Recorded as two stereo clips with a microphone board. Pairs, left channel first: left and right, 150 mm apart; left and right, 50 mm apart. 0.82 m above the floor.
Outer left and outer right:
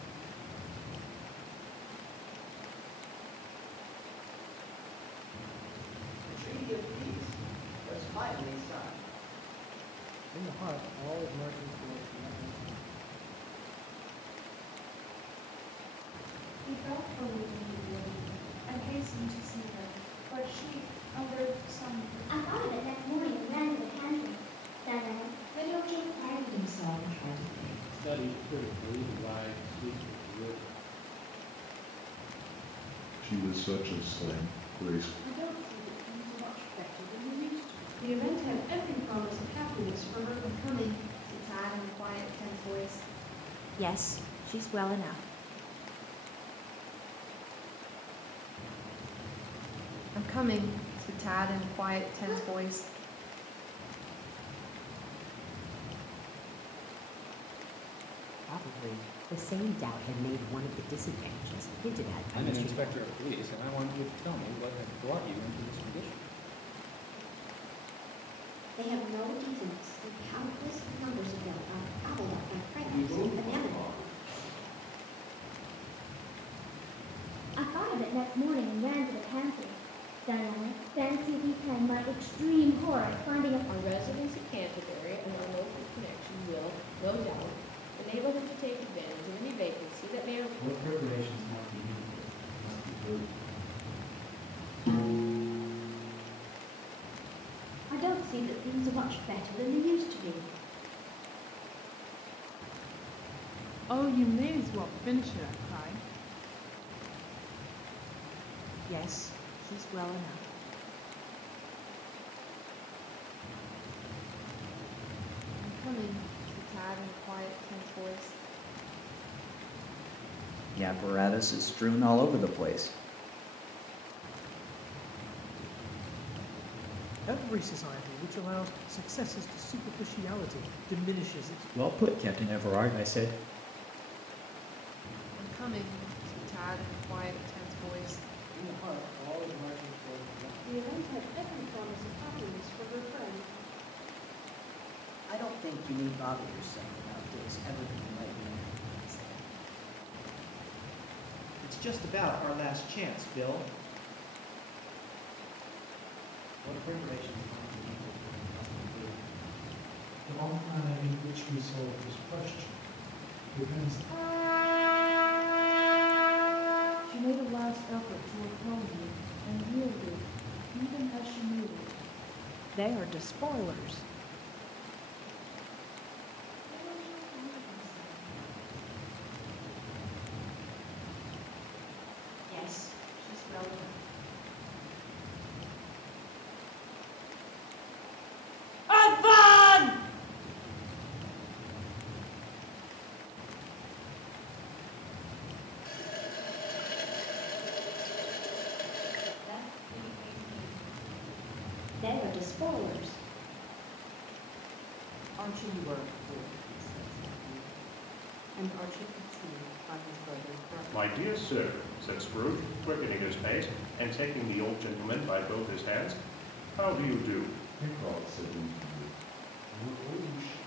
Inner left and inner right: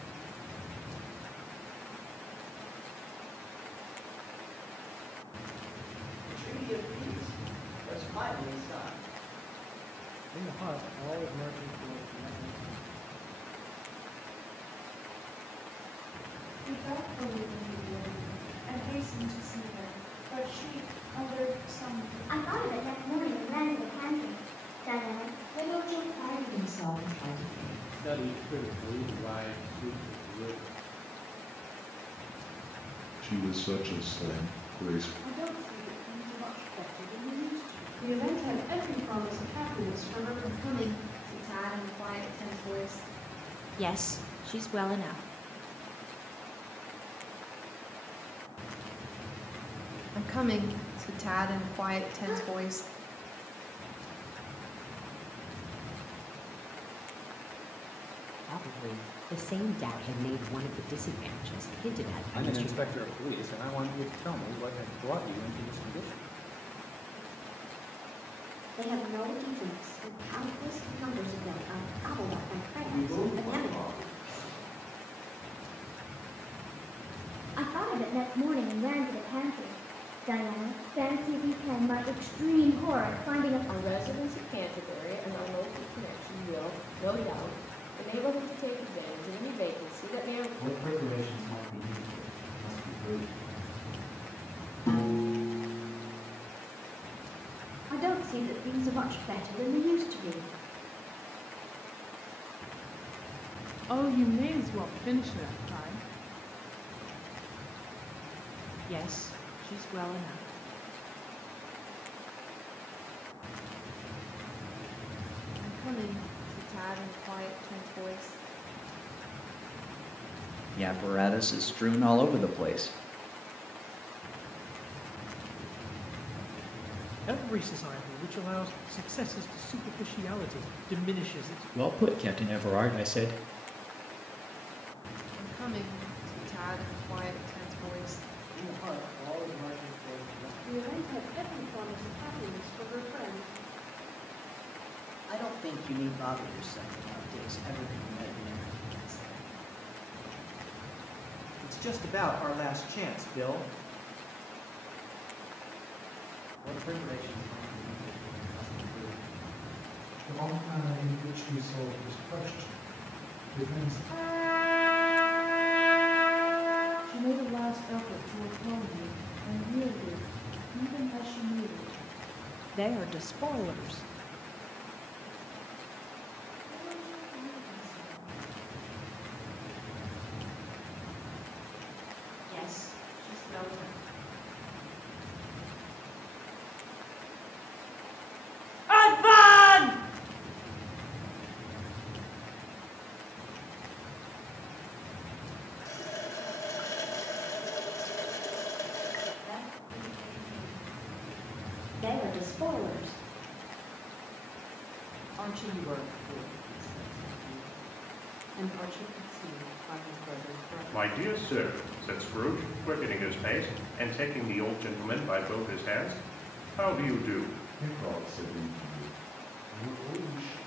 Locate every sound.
6.3 s a man speaking: 20° right (ahead or behind), 2.5 m
10.3 s a man speaking: 25° right (ahead or behind), 0.9 m
16.6 s a woman speaking: 5° right (ahead or behind), 5 m
22.3 s a woman speaking: 45° left (ahead or behind), 4 m
25.5 s a woman speaking: 75° left (ahead or behind), 2.5 m
27.8 s a man speaking: 45° left (ahead or behind), 1.3 m
33.2 s a man speaking: 15° left (ahead or behind), 0.9 m
35.2 s a woman speaking: 70° right (ahead or behind), 1.8 m
38.0 s a woman speaking: 75° right (ahead or behind), 3 m
40.4 s a woman speaking: 15° left (ahead or behind), 1.7 m
43.8 s a woman speaking: 15° left (ahead or behind), 0.7 m
50.1 s a woman speaking: 10° right (ahead or behind), 1.2 m
52.2 s a gasp: 35° right (ahead or behind), 1.2 m
58.5 s a woman speaking: 15° left (ahead or behind), 0.8 m
62.3 s a man speaking: 65° left (ahead or behind), 1.0 m
68.8 s a woman speaking: 50° right (ahead or behind), 1.9 m
72.9 s a man speaking: 70° left (ahead or behind), 1.9 m
74.2 s an explosion: 10° left (ahead or behind), 5 m
77.6 s a woman speaking: 40° right (ahead or behind), 1.0 m
83.7 s a woman speaking: 65° left (ahead or behind), 1.5 m
90.6 s a man speaking: 80° left, 4.5 m
94.9 s a piano: 55° left (ahead or behind), 4 m
97.9 s a woman speaking: 55° right (ahead or behind), 1.8 m
103.9 s a woman speaking: 5° left (ahead or behind), 0.8 m
108.9 s a woman speaking: 20° left (ahead or behind), 0.8 m
115.6 s a woman speaking: 25° right (ahead or behind), 0.8 m
120.8 s a man speaking: 20° left (ahead or behind), 0.7 m
127.3 s a man speaking: 20° left (ahead or behind), 0.8 m
131.8 s a man speaking: 15° right (ahead or behind), 0.6 m
135.4 s a woman speaking: 5° right (ahead or behind), 1.3 m
138.5 s a man speaking: 40° right (ahead or behind), 1.8 m
140.6 s a woman speaking: 45° right (ahead or behind), 2.0 m
145.3 s a man speaking: 15° left (ahead or behind), 1.4 m
151.6 s a man speaking: 65° left (ahead or behind), 1.0 m
156.6 s a man speaking: 45° right (ahead or behind), 3 m
160.3 s a man speaking: 50° right (ahead or behind), 4 m
164.1 s a trumpet: 30° left (ahead or behind), 1.5 m
167.1 s a woman speaking: 5° left (ahead or behind), 1.0 m
172.8 s a woman speaking: 5° left (ahead or behind), 0.6 m
176.7 s a woman speaking: 20° left (ahead or behind), 4 m
182.5 s a woman speaking: 5° left (ahead or behind), 6.5 m
188.9 s a shout: 35° left (ahead or behind), 1.1 m
195.8 s a running tap: 80° left, 0.6 m
199.4 s a woman speaking: 35° left (ahead or behind), 2.5 m
202.0 s a woman speaking: 45° right (ahead or behind), 1.8 m
205.4 s a woman speaking: 15° right (ahead or behind), 1.4 m
210.9 s a man speaking: 35° left (ahead or behind), 1.6 m
217.8 s a man speaking: 25° right (ahead or behind), 3.5 m